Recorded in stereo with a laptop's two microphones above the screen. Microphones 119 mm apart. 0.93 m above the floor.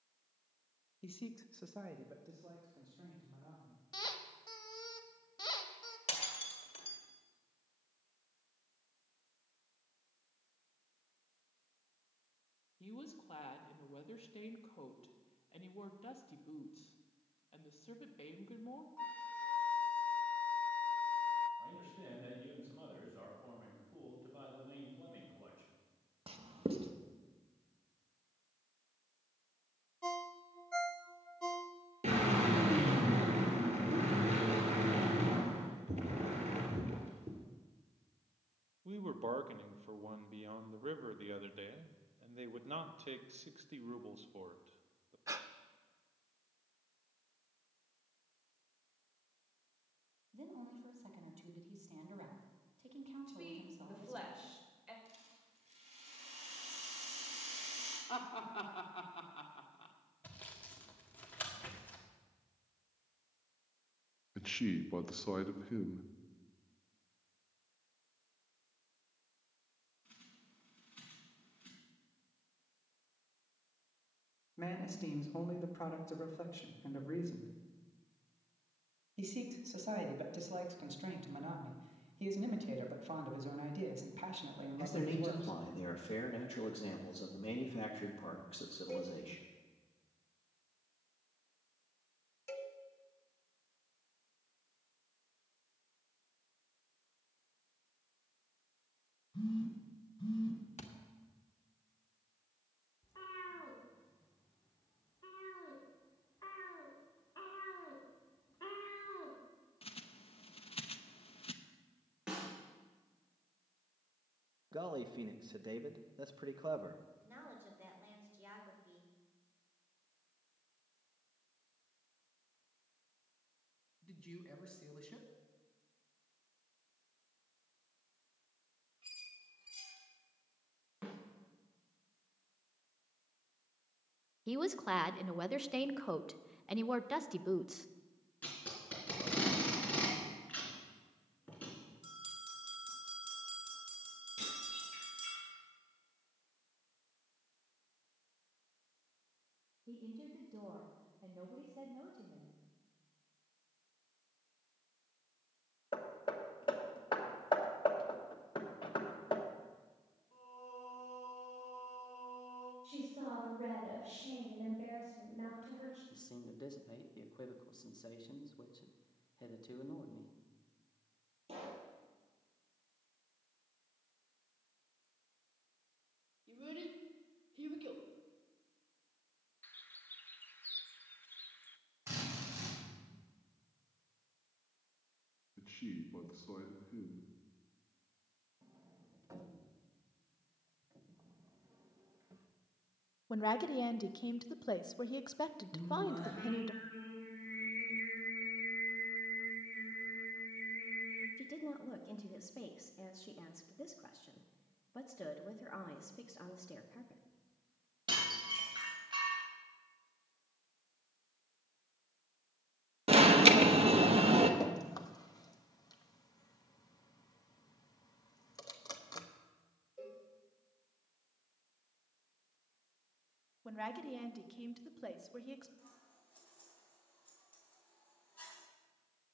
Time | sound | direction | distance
1.0 | a man speaking | 55° left (ahead or behind) | 0.7 m
3.9 | a squeak | 40° left (ahead or behind) | 0.9 m
6.1 | breaking glass | 60° left (ahead or behind) | 1.8 m
12.8 | a woman speaking | 55° left (ahead or behind) | 1.2 m
19.0 | a flute | 10° left (ahead or behind) | 0.8 m
21.6 | a man speaking | 15° right (ahead or behind) | 6 m
26.3 | writing | 55° right (ahead or behind) | 0.9 m
30.0 | a ringtone | 10° left (ahead or behind) | 0.6 m
32.0 | a drill | 75° right (ahead or behind) | 3 m
38.9 | a man speaking | 65° right (ahead or behind) | 0.7 m
45.3 | breathing | 25° right (ahead or behind) | 0.6 m
50.3 | a woman speaking | 70° right (ahead or behind) | 1.8 m
53.3 | a woman speaking | 5° right (ahead or behind) | 4 m
55.0 | a rattle | 75° right (ahead or behind) | 3 m
58.1 | laughter | 50° left (ahead or behind) | 1.7 m
60.2 | sawing | 15° left (ahead or behind) | 1.6 m
64.3 | a man speaking | 5° left (ahead or behind) | 0.5 m
70.0 | a bird | 10° left (ahead or behind) | 3.5 m
74.6 | a man speaking | 25° left (ahead or behind) | 2.5 m
79.2 | a man speaking | 70° right (ahead or behind) | 1.6 m
84.8 | a man speaking | 55° left (ahead or behind) | 1.3 m
88.9 | a cowbell | centre (ahead or behind) | 6.5 m
92.5 | a cowbell | 20° left (ahead or behind) | 1.2 m
99.3 | a phone buzzing | 40° left (ahead or behind) | 3 m
100.8 | a thud | 70° left (ahead or behind) | 1.1 m
103.0 | a cat meowing | 30° left (ahead or behind) | 3 m
109.8 | a bird | 55° left (ahead or behind) | 0.6 m
112.3 | a snare drum | 5° right (ahead or behind) | 6 m
114.7 | a man speaking | 35° right (ahead or behind) | 0.9 m
117.2 | a woman speaking | 15° right (ahead or behind) | 3 m
124.0 | a man speaking | 10° left (ahead or behind) | 1.2 m
129.0 | a squeak | 50° right (ahead or behind) | 2.5 m
131.0 | a snare drum | 10° right (ahead or behind) | 5.5 m
134.5 | a woman speaking | 5° right (ahead or behind) | 0.6 m
138.4 | tape being pulled | 15° left (ahead or behind) | 4 m
142.0 | a bell | 45° right (ahead or behind) | 1.9 m
144.4 | dishes clattering | 70° right (ahead or behind) | 5.5 m
149.9 | a woman speaking | 30° right (ahead or behind) | 1.9 m
155.9 | hammering | 40° left (ahead or behind) | 0.9 m
160.3 | singing | 70° left (ahead or behind) | 1.3 m
162.8 | a woman speaking | 75° right (ahead or behind) | 3.5 m
166.1 | a man speaking | 35° left (ahead or behind) | 0.9 m
171.5 | a pop | 55° right (ahead or behind) | 4.5 m
176.5 | a child speaking | 50° right (ahead or behind) | 2.5 m
179.6 | a bird | 15° left (ahead or behind) | 0.5 m
182.1 | a drill | 20° right (ahead or behind) | 4.5 m
185.6 | a man speaking | 25° left (ahead or behind) | 1.3 m
188.6 | a sliding door | 25° right (ahead or behind) | 1.1 m
193.3 | a woman speaking | 35° left (ahead or behind) | 0.5 m
195.7 | singing | 25° left (ahead or behind) | 6 m
201.4 | a woman speaking | 20° left (ahead or behind) | 0.7 m
208.1 | dishes clattering | 40° right (ahead or behind) | 3.5 m
213.1 | an alarm | 55° right (ahead or behind) | 0.8 m
214.6 | dripping | 30° left (ahead or behind) | 0.7 m
220.0 | a cowbell | 5° right (ahead or behind) | 4 m
223.7 | a woman speaking | centre (ahead or behind) | 1.3 m
225.8 | scissors | 10° left (ahead or behind) | 4.5 m